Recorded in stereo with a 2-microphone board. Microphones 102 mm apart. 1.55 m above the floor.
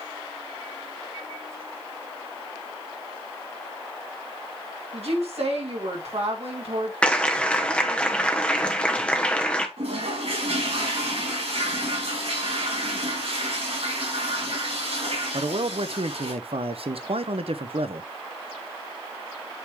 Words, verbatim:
Did you say you were traveling towards... But a world where two and two make five seems quite on a different level.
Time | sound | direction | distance
4.9 | a woman speaking | 75° right (ahead or behind) | 3 m
7.0 | a clap | 10° left (ahead or behind) | 1.1 m
9.8 | a toilet flushing | 70° right (ahead or behind) | 3 m
15.3 | a man speaking | 65° right (ahead or behind) | 0.6 m